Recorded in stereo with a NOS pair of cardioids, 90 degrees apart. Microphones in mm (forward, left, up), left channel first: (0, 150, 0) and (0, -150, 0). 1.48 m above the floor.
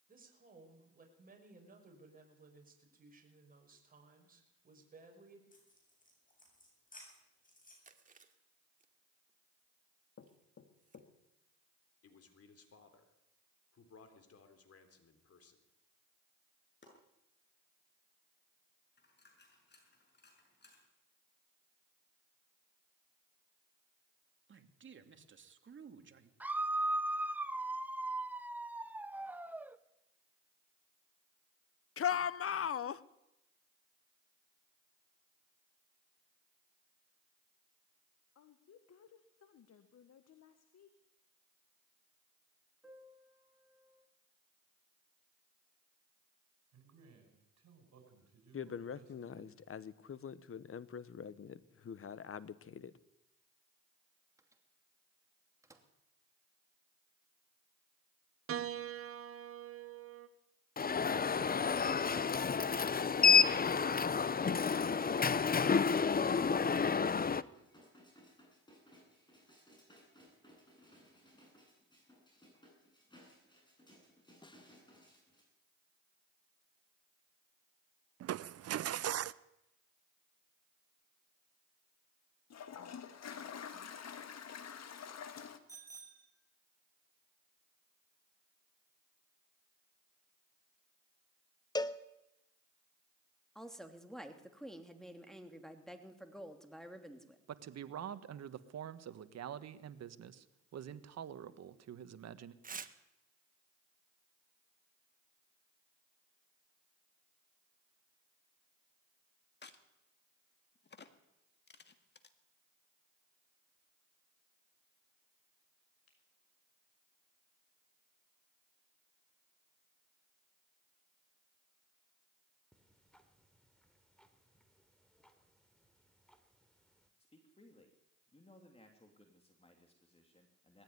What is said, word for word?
This home, like many another benevolent institution in those times, was badly... It was Rita's father, who brought his daughter's ransom in person. My dear Mister Scrooge, I... Come on! Are you God of Thunder, Bruno de Massey? And Graham, tell Buckham to do... He had been recognized as equivalent to an Empress Regnant who had abdicated. Also, his wife, the Queen, had made him angry by begging for gold to buy ribbons with. But to be robbed under the forms of legality and business was intolerable to his imagination. Speak freely. You know the natural goodness of my disposition, and that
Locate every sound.
0.1 s a woman speaking: 30° right, 6 m
5.5 s tearing paper: 25° left, 8.5 m
7.8 s chewing: 25° right, 2.5 m
10.2 s knocking: 45° left, 2 m
12.0 s a man speaking: 50° left, 3.5 m
16.8 s chopping: 40° left, 8 m
19.0 s a dropped coin: 35° left, 6.5 m
24.5 s a man speaking: 40° right, 2.5 m
26.4 s a scream: 5° right, 1.5 m
32.0 s a shout: 50° left, 1.0 m
38.4 s a woman speaking: 60° left, 1.8 m
42.8 s a piano: 5° right, 5 m
46.7 s a man speaking: 60° right, 6.5 m
48.5 s a man speaking: 45° left, 1.3 m
54.4 s a microwave: 10° right, 3 m
58.5 s a piano: 45° right, 1.3 m
60.8 s an alarm: 30° left, 0.8 m
67.5 s dishes clattering: 15° left, 10 m
74.4 s a snare drum: 15° left, 2.0 m
78.2 s crushing: 50° right, 0.7 m
82.5 s a toilet flushing: 60° left, 1.8 m
85.7 s a bicycle bell: 10° right, 5 m
91.8 s a cowbell: 15° left, 1.1 m
93.5 s a woman speaking: straight ahead, 3 m
97.5 s a man speaking: 60° right, 1.4 m
102.6 s tearing paper: 25° right, 1.4 m
109.6 s a crack: 35° left, 1.8 m
116.1 s a finger snap: 55° left, 6 m
122.7 s ticking: 5° left, 2.5 m
127.2 s a man speaking: 20° left, 3 m